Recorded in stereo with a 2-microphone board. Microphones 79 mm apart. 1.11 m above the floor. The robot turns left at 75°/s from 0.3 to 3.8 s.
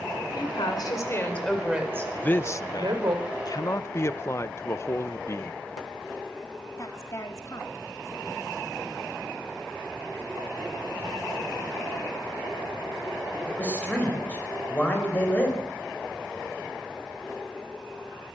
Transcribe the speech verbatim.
He passed his hand over it. This, then, Noble. cannot be applied to a holy being. That's very fine. But it's strange. Why did they live?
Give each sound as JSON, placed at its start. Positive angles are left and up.
{"t": 0.3, "sound": "a woman speaking", "azimuth_deg": 90, "distance_m": 4.0}
{"t": 2.2, "sound": "a man speaking", "azimuth_deg": 165, "distance_m": 0.7}
{"t": 6.8, "sound": "a woman speaking", "side_deg": 45, "distance_m": 3.0}
{"t": 13.5, "sound": "a man speaking", "side_deg": 20, "distance_m": 5.0}